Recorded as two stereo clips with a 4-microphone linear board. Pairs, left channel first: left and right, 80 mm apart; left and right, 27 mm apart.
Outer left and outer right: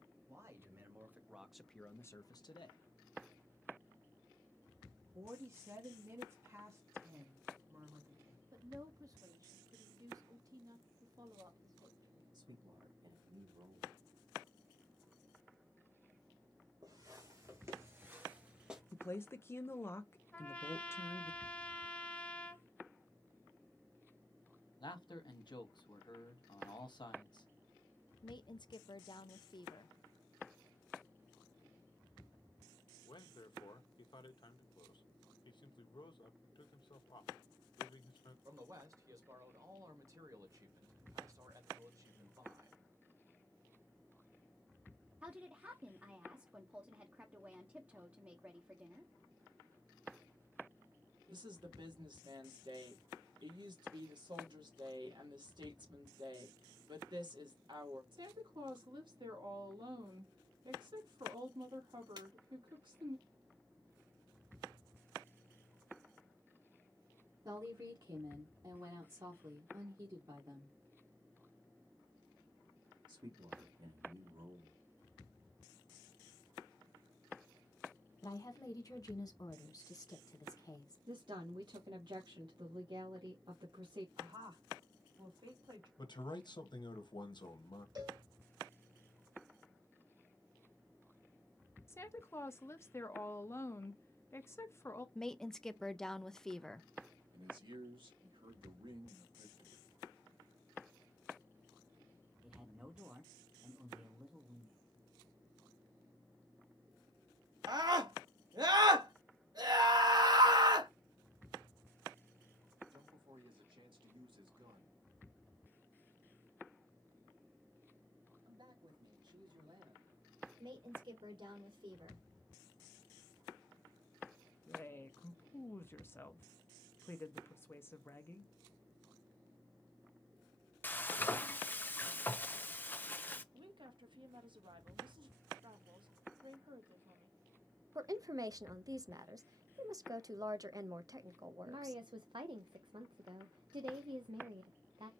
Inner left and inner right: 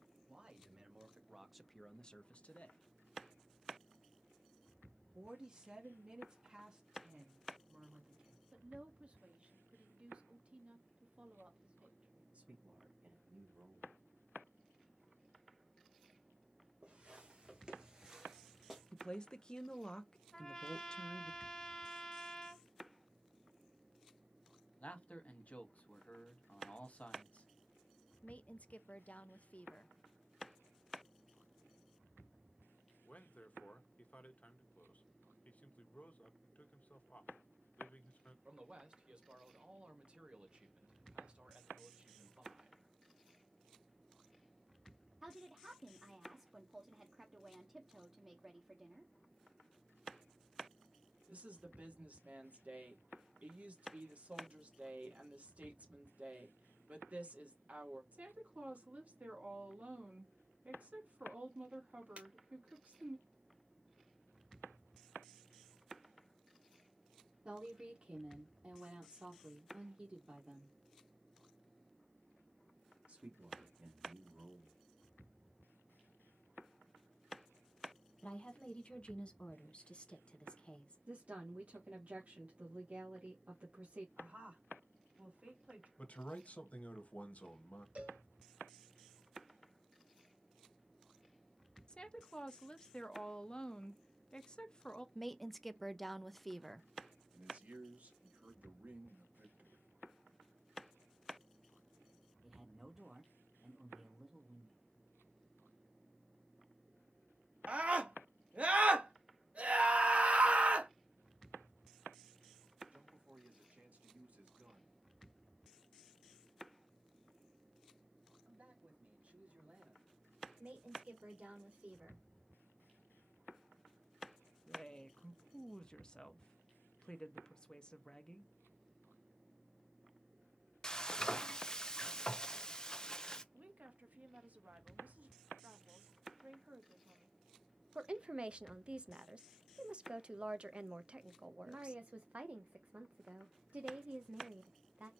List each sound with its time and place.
0.3 s a man speaking: 35° right (ahead or behind), 1.6 m; by 2.9 s 80° left, 1.0 m
5.2 s a woman speaking: 35° right (ahead or behind), 0.9 m
8.5 s a woman speaking: 45° right (ahead or behind), 1.1 m
12.3 s a man speaking: 70° right (ahead or behind), 2 m
16.8 s footsteps: 50° right (ahead or behind), 2.5 m; by 18.8 s 5° right (ahead or behind), 1.6 m
18.9 s a woman speaking: 30° left (ahead or behind), 0.5 m
20.3 s a trumpet: 15° left (ahead or behind), 1.2 m
24.8 s a man speaking: 65° left (ahead or behind), 1.3 m
28.2 s a woman speaking: 65° left (ahead or behind), 0.5 m
33.0 s a man speaking: 70° left (ahead or behind), 0.9 m
38.5 s a man speaking: 45° right (ahead or behind), 1.5 m
45.2 s a woman speaking: 20° right (ahead or behind), 0.8 m
51.3 s a woman speaking: 65° right (ahead or behind), 1.9 m
58.1 s a woman speaking: 75° right (ahead or behind), 2.5 m
62.2 s breaking glass: 65° right (ahead or behind), 3 m
67.5 s a woman speaking: 55° right (ahead or behind), 1.4 m
73.1 s a man speaking: 70° right (ahead or behind), 1.7 m
78.2 s a woman speaking: 50° left (ahead or behind), 1.5 m
81.1 s a woman speaking: 70° right (ahead or behind), 1.7 m
84.2 s a woman speaking: 80° right, 3 m
86.0 s a man speaking: 65° left (ahead or behind), 1.2 m
88.0 s a cowbell: 60° right (ahead or behind), 2 m
91.9 s a woman speaking: 35° left (ahead or behind), 0.7 m
95.2 s a woman speaking: 5° left (ahead or behind), 0.5 m
97.3 s a man speaking: 85° right, 2 m
102.4 s a man speaking: 15° right (ahead or behind), 0.9 m
107.7 s a scream: 55° right (ahead or behind), 1.2 m
112.9 s a man speaking: 85° right, 2 m
118.5 s a man speaking: 70° right (ahead or behind), 2.5 m
120.6 s a woman speaking: 90° right, 2.5 m
124.7 s a woman speaking: 30° left (ahead or behind), 0.8 m
130.8 s frying: 25° left (ahead or behind), 0.5 m
133.5 s a woman speaking: 80° right, 1.0 m
137.9 s a woman speaking: 45° right (ahead or behind), 0.6 m
141.7 s a woman speaking: 75° right (ahead or behind), 0.5 m